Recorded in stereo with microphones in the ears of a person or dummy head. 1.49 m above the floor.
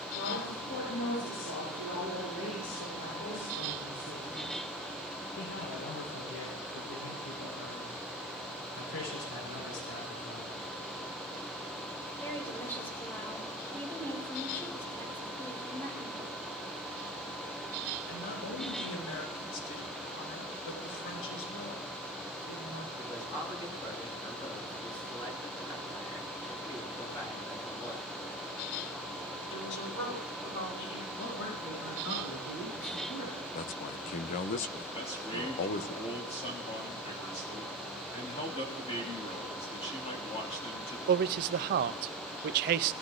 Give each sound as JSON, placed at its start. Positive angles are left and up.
{"t": 0.1, "sound": "a woman speaking", "side_deg": 65, "distance_m": 7.5}
{"t": 5.3, "sound": "a man speaking", "side_deg": 80, "distance_m": 4.0}
{"t": 12.2, "sound": "a woman speaking", "side_deg": 15, "distance_m": 3.5}
{"t": 18.1, "sound": "a woman speaking", "side_deg": 75, "distance_m": 6.0}
{"t": 23.0, "sound": "a man speaking", "side_deg": 25, "distance_m": 7.0}
{"t": 29.5, "sound": "a woman speaking", "side_deg": 70, "distance_m": 7.5}
{"t": 31.1, "sound": "a man speaking", "side_deg": 65, "distance_m": 8.0}
{"t": 33.5, "sound": "a man speaking", "side_deg": 40, "distance_m": 0.6}
{"t": 34.9, "sound": "a man speaking", "side_deg": 30, "distance_m": 3.5}
{"t": 41.1, "sound": "a man speaking", "side_deg": -50, "distance_m": 0.5}